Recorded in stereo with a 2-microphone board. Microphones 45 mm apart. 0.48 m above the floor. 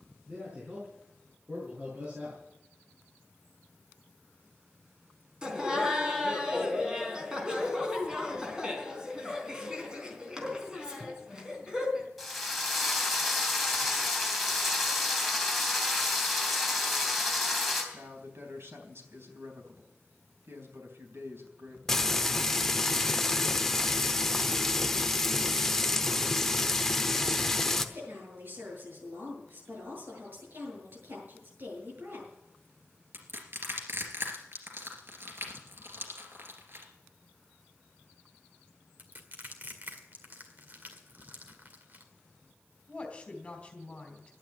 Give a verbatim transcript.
Yeah, to help, Court will help us out. Now the debtor's sentence is irrevocable. He has but a few days of grace. It not only serves as lungs, but also helps the animal to catch its daily bread. What should not you mind?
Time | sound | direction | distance
0.3 | a man speaking | 30° right (ahead or behind) | 4 m
5.4 | laughter | 15° right (ahead or behind) | 4 m
12.2 | a drill | centre (ahead or behind) | 3.5 m
17.9 | a man speaking | 65° right (ahead or behind) | 4 m
21.9 | frying | 10° left (ahead or behind) | 0.9 m
27.9 | a woman speaking | 50° right (ahead or behind) | 7.5 m
33.1 | crushing | 60° right (ahead or behind) | 3 m
39.0 | crushing | 45° right (ahead or behind) | 2 m
42.9 | a woman speaking | 25° left (ahead or behind) | 3.5 m